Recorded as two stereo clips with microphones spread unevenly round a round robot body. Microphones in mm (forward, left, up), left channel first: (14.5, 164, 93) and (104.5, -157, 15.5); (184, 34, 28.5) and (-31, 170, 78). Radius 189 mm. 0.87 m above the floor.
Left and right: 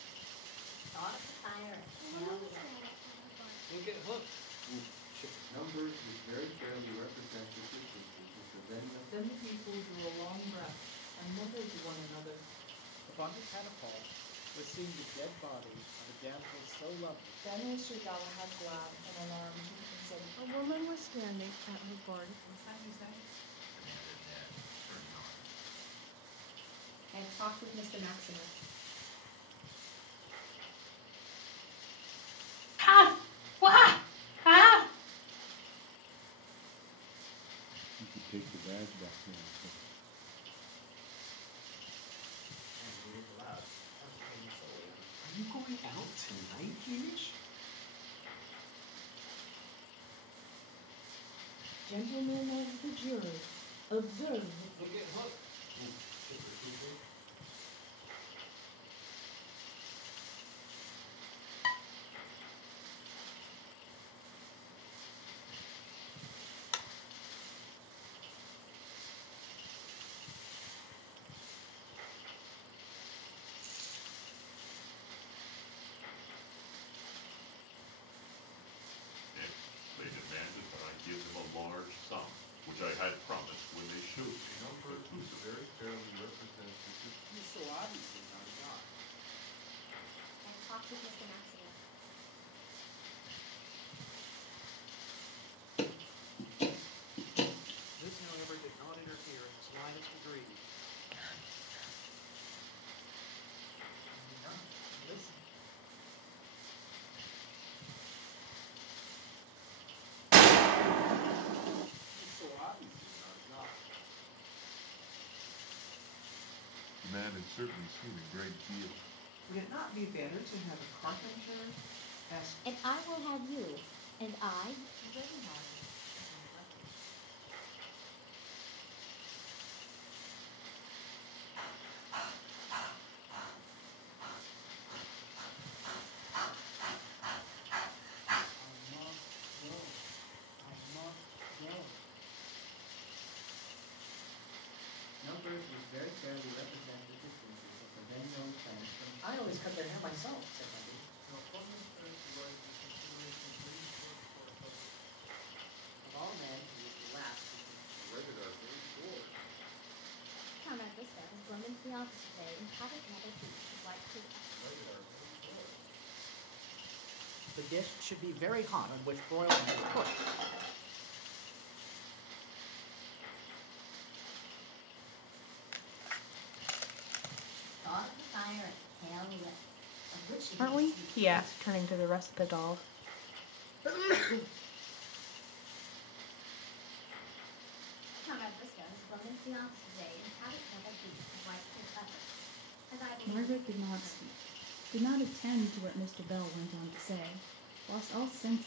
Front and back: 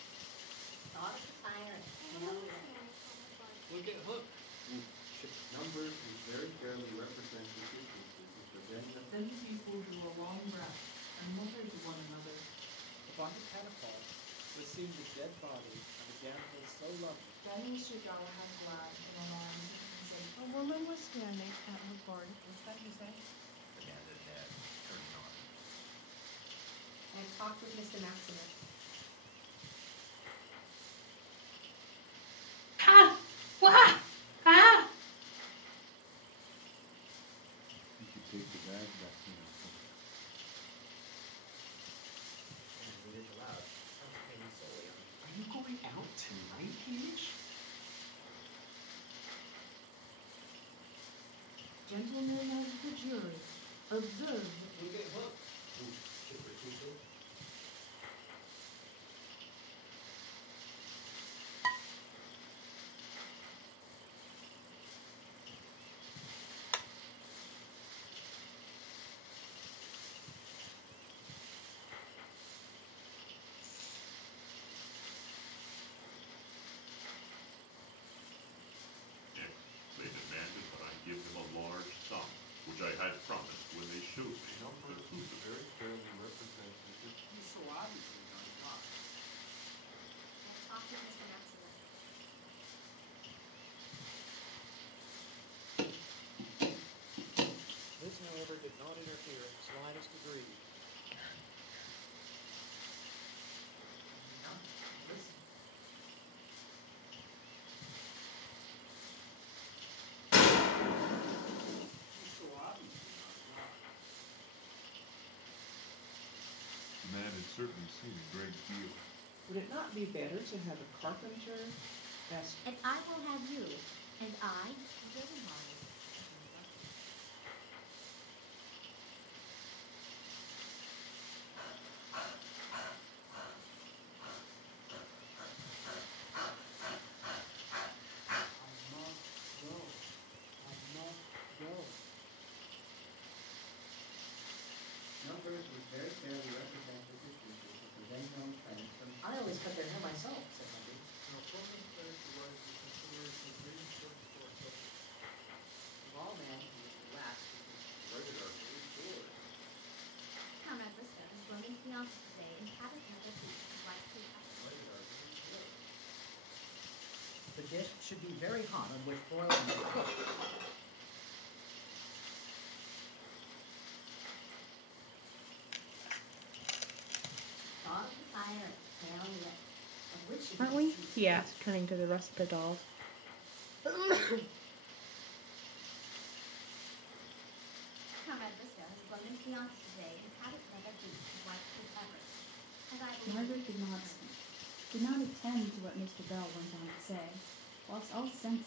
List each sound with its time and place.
0.7 s a woman speaking: 125° left, 3.5 m
2.0 s a woman speaking: 110° right, 1.1 m
3.7 s a man speaking: 140° left, 1.6 m
5.5 s a man speaking: 135° right, 2.5 m
9.1 s a woman speaking: 170° left, 3 m
13.1 s a man speaking: 160° left, 1.0 m
17.4 s a woman speaking: 165° right, 2 m
20.4 s a woman speaking: 35° right, 0.6 m
22.4 s a man speaking: 85° left, 1.9 m
27.1 s a woman speaking: 130° right, 1.2 m
32.8 s a scream: 90° left, 1.7 m
38.0 s a man speaking: 125° right, 0.5 m
42.8 s a man speaking: 100° left, 4 m
45.2 s a woman speaking: 165° left, 1.8 m
51.9 s a woman speaking: 175° right, 1.4 m
54.8 s a man speaking: 115° right, 3 m
61.6 s dishes clattering: 70° left, 1.6 m
66.7 s a clap: 50° left, 0.7 m
73.6 s a dropped coin: 80° right, 1.8 m
79.3 s a man speaking: 120° left, 1.7 m
84.6 s a man speaking: 85° left, 2.5 m
87.3 s a man speaking: straight behind, 1.6 m
90.4 s a woman speaking: 165° right, 2.5 m
95.8 s ticking: straight behind, 0.9 m
98.0 s a man speaking: 75° left, 1.1 m
100.8 s whispering: straight ahead, 0.7 m
104.1 s a man speaking: 170° left, 2.5 m
110.3 s a gunshot: 70° right, 0.7 m
112.1 s a man speaking: 145° right, 2.5 m
117.0 s a man speaking: 20° right, 1.0 m
119.5 s a woman speaking: 75° left, 2.5 m
122.7 s a woman speaking: 170° right, 0.8 m
125.0 s a woman speaking: 125° left, 1.3 m
131.6 s breathing: 95° right, 4.5 m
138.5 s a man speaking: 125° left, 5 m
140.6 s a man speaking: 95° left, 1.3 m
145.2 s a man speaking: 95° right, 4 m
149.2 s a man speaking: 135° left, 2.5 m
151.2 s a man speaking: 115° left, 3.5 m
156.0 s a man speaking: 120° right, 2 m
158.0 s a man speaking: 120° right, 2 m
160.6 s a woman speaking: 170° right, 1.3 m
164.5 s a man speaking: 85° right, 4.5 m
167.6 s a man speaking: 70° right, 0.9 m
169.5 s breaking glass: 90° right, 3 m
175.7 s a crack: 10° left, 0.8 m
177.6 s a woman speaking: 100° right, 4.5 m
180.6 s a woman speaking: 80° left, 0.5 m
183.8 s a sneeze: 70° left, 0.6 m
188.2 s a woman speaking: 120° left, 2.5 m
193.3 s a woman speaking: 120° right, 0.5 m